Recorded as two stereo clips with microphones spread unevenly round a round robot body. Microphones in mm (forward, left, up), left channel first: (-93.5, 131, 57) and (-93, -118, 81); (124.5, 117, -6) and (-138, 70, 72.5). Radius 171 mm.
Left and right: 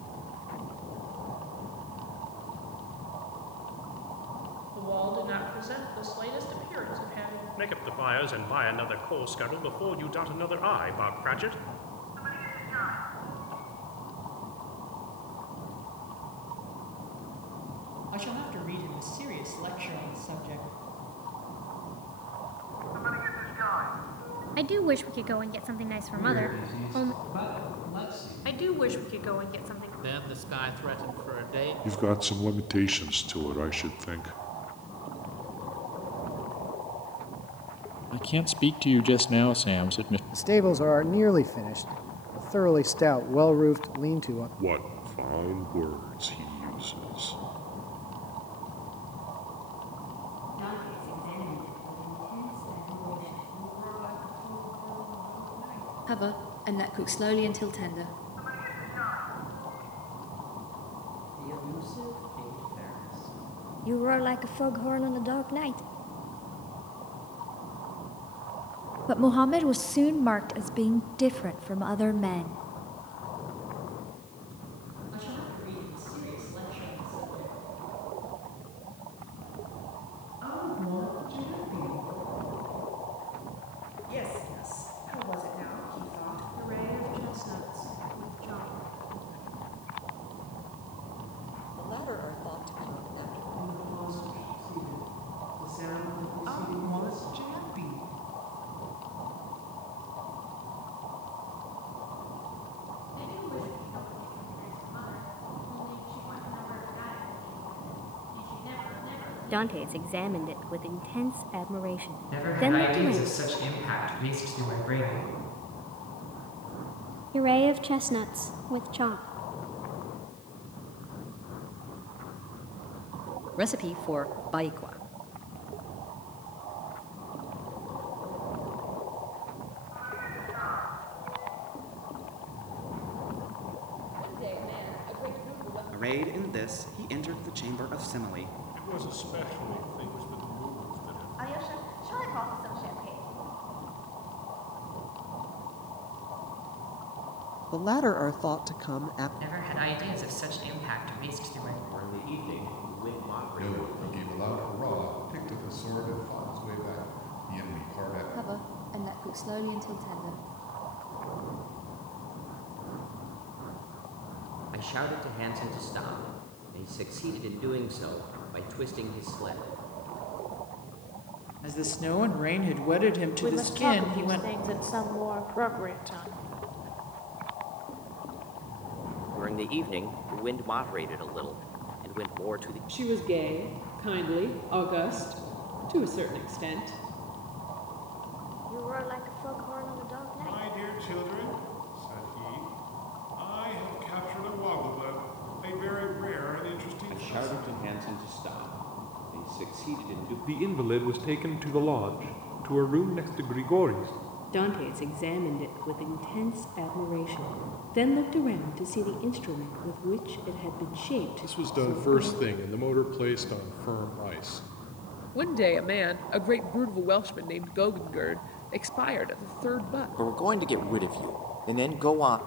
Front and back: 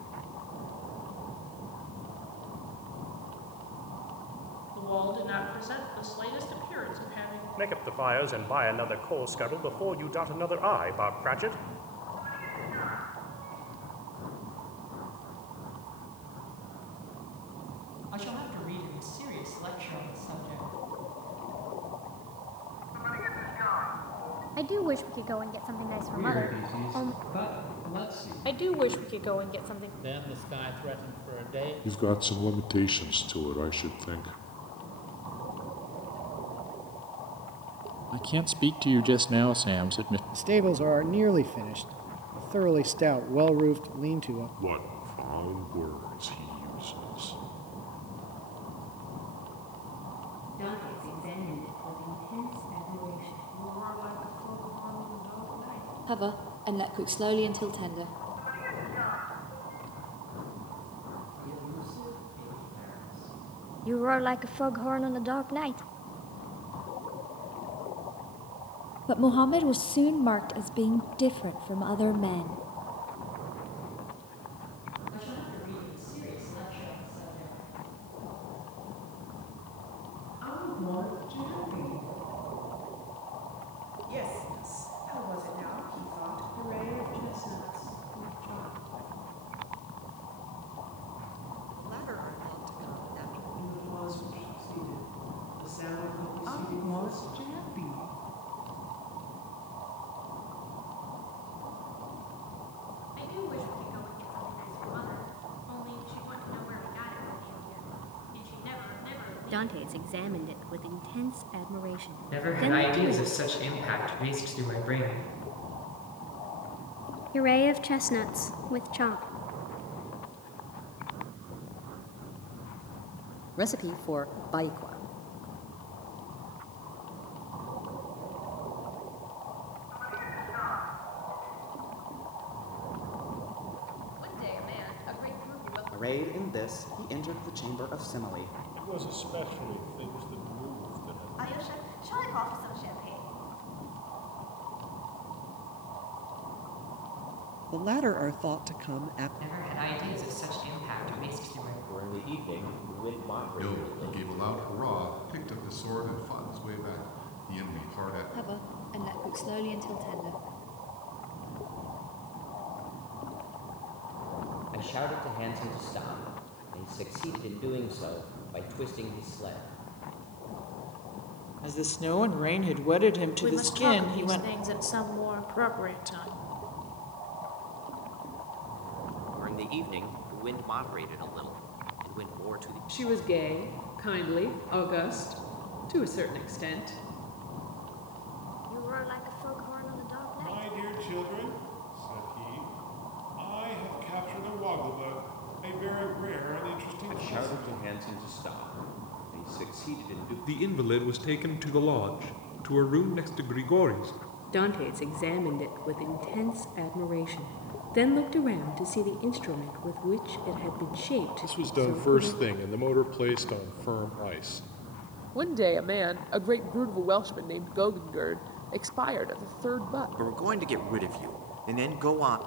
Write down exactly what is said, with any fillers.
The wall did not present the slightest appearance of having... Make up the fires and buy another coal scuttle before you dot another I, Bob Cratchit. I shall have to read you a serious lecture on the subject. Somebody get this guy. I do wish we could go and get something nice for Mother. Um, I do wish we could go and get something. Then the sky threatened for a day. You've got some limitations to it, I should think. I can't speak to you just now, Sam, said Mister The stables are nearly finished. A thoroughly stout, well-roofed lean-to. What fine words he uses. Cover and let cook slowly until tender. You roar like a foghorn on a dark night. But Muhammad was soon marked as being different from other men. Yes, yes. How was it now? He thought. Array of chestnuts with chocolate. The latter are thought to come after the pause which preceded. The sound of the proceeding was jampy. I do wish we could go and get something nice for Mother, only she wants to know where to die and she never, never... Dantes examined it with intense admiration. Never had ideas of such impact raced through my brain. Array of chestnuts with chomp. Recipe for Baikwa. Arrayed in this, he entered the chamber of simile. It was especially things that moved that... Alyosha, shall I call for some champagne? The latter are thought to come after... Never had ideas of such impact raced through my... Or in the evening, the wind mockery... Bill gave a loud hurrah, picked up his sword, and fought his way back. The enemy hard at... Cover, and let cook slowly until tender. I shouted to Hansen to stop, and he succeeded in doing so by twisting his sled. As the snow and rain had wetted him to we the must skin, talk he went things at some more appropriate time. During the evening, the wind moderated a little and went more to the... She was gay, kindly, august, to a certain extent. You roar like a foghorn on a dark night. My dear children, said he, I have captured a wogglebug, a very rare and interesting... I shouted to Hansen to stop, and he succeeded in doing... The invalid was taken to the lodge, to a room next to Grigori's. Dantes examined it with intense admiration, then looked around to see the instrument with which it had been shaped. This was done so first thing, and the motor placed on firm ice. One day a man, a great brute of a Welshman named Gogengerd, expired at the third butt. But we're going to get rid of you, and then go on.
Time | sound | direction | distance
4.8 | a woman speaking | 35° right | 4 m
7.6 | a man speaking | 105° left | 2.5 m
12.2 | a man speaking | 100° right | 9.5 m
18.1 | a woman speaking | 145° right | 6 m
22.9 | a man speaking | 45° right | 4 m
24.6 | a woman speaking | 75° right | 0.8 m
26.1 | a man speaking | 60° left | 4.5 m
28.4 | a woman speaking | 75° left | 2.5 m
30.0 | a man speaking | 95° right | 2 m
31.8 | a man speaking | 5° left | 1.3 m
38.1 | a man speaking | 100° left | 0.9 m
40.3 | a man speaking | 125° left | 0.7 m
44.6 | a man speaking | 125° right | 1.3 m
50.6 | a woman speaking | 65° left | 5 m
53.5 | a woman speaking | 30° left | 4 m
56.1 | a woman speaking | 110° left | 1.8 m
58.4 | a man speaking | 65° left | 3.5 m
61.4 | a woman speaking | straight behind | 10 m
63.9 | a woman speaking | 80° left | 1.0 m
69.1 | a woman speaking | 10° left | 1.1 m
75.1 | a woman speaking | 55° right | 10 m
80.4 | a woman speaking | 30° right | 9 m
84.1 | a woman speaking | 135° left | 4 m
86.6 | a woman speaking | 55° right | 4 m
91.8 | a man speaking | 160° left | 3.5 m
93.6 | a woman speaking | 25° right | 8.5 m
96.5 | a woman speaking | 70° right | 3.5 m
103.2 | a woman speaking | 15° left | 7.5 m
109.5 | a woman speaking | 175° right | 0.9 m
112.3 | a man speaking | 50° left | 7.5 m
117.3 | a woman speaking | 20° right | 1.0 m
123.6 | a man speaking | 5° left | 1.1 m
129.9 | a man speaking | 10° right | 6.5 m
134.2 | a woman speaking | 20° right | 3.5 m
135.9 | a man speaking | 50° right | 1.9 m
138.8 | a man speaking | 115° left | 3.5 m
141.4 | a woman speaking | straight ahead | 3.5 m
147.7 | a man speaking | 130° left | 0.7 m
149.4 | a man speaking | 120° right | 5 m
151.9 | a man speaking | 70° left | 3 m
153.6 | a man speaking | 35° left | 5 m
158.3 | a woman speaking | 10° right | 1.3 m
164.7 | a man speaking | 50° right | 1.8 m
171.6 | a woman speaking | 50° left | 1.8 m
173.4 | a woman speaking | 10° left | 1.8 m
179.4 | a man speaking | 170° left | 1.5 m
182.9 | a woman speaking | 25° right | 1.6 m
188.7 | a woman speaking | straight ahead | 1.9 m
190.4 | a man speaking | 125° left | 6 m
197.1 | a man speaking | 30° right | 1.7 m
200.5 | a man speaking | 5° right | 1.3 m
204.5 | a woman speaking | 35° left | 1.6 m
211.4 | a man speaking | 45° left | 1.9 m
215.3 | a woman speaking | 100° left | 0.8 m
220.2 | a man speaking | 155° left | 1.4 m